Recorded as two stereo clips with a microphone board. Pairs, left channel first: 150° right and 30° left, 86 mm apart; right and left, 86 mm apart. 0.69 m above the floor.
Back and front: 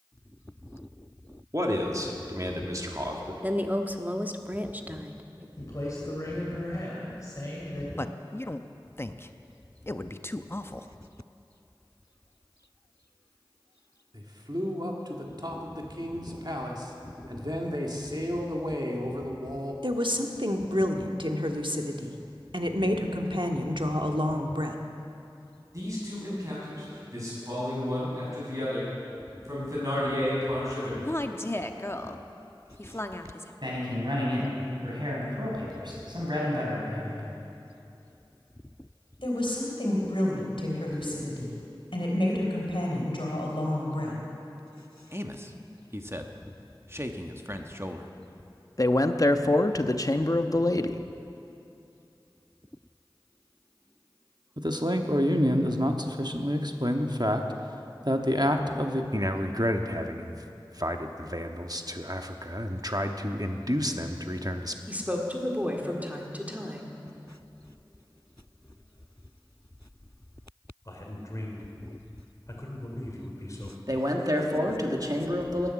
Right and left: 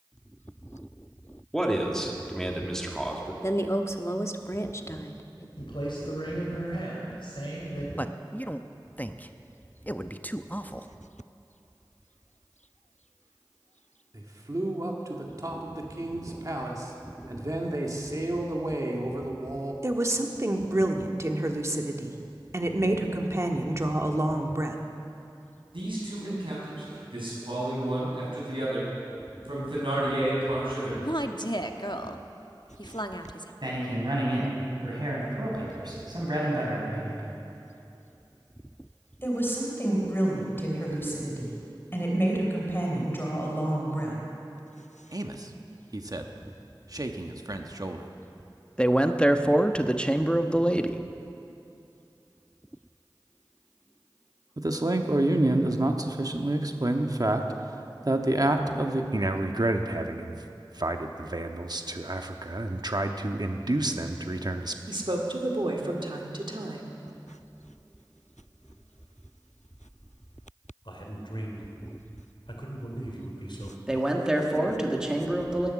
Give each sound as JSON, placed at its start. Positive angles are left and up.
{"t": 1.5, "sound": "a man speaking", "azimuth_deg": -10, "distance_m": 1.7}
{"t": 3.4, "sound": "a woman speaking", "azimuth_deg": -35, "distance_m": 1.0}
{"t": 5.6, "sound": "a man speaking", "azimuth_deg": -100, "distance_m": 3.0}
{"t": 8.0, "sound": "a man speaking", "azimuth_deg": -135, "distance_m": 0.6}
{"t": 14.1, "sound": "a man speaking", "azimuth_deg": 50, "distance_m": 1.9}
{"t": 19.8, "sound": "a woman speaking", "azimuth_deg": 35, "distance_m": 1.2}
{"t": 25.7, "sound": "a man speaking", "azimuth_deg": 80, "distance_m": 6.5}
{"t": 31.0, "sound": "a woman speaking", "azimuth_deg": -95, "distance_m": 0.9}
{"t": 33.6, "sound": "a man speaking", "azimuth_deg": 60, "distance_m": 4.5}
{"t": 39.2, "sound": "a woman speaking", "azimuth_deg": -155, "distance_m": 3.5}
{"t": 45.1, "sound": "a man speaking", "azimuth_deg": 75, "distance_m": 1.0}
{"t": 48.8, "sound": "a man speaking", "azimuth_deg": -160, "distance_m": 0.7}
{"t": 54.6, "sound": "a man speaking", "azimuth_deg": 55, "distance_m": 1.0}
{"t": 59.1, "sound": "a man speaking", "azimuth_deg": 65, "distance_m": 0.9}
{"t": 64.9, "sound": "a woman speaking", "azimuth_deg": 100, "distance_m": 1.9}
{"t": 70.8, "sound": "a man speaking", "azimuth_deg": -100, "distance_m": 3.0}
{"t": 73.9, "sound": "a man speaking", "azimuth_deg": 10, "distance_m": 1.5}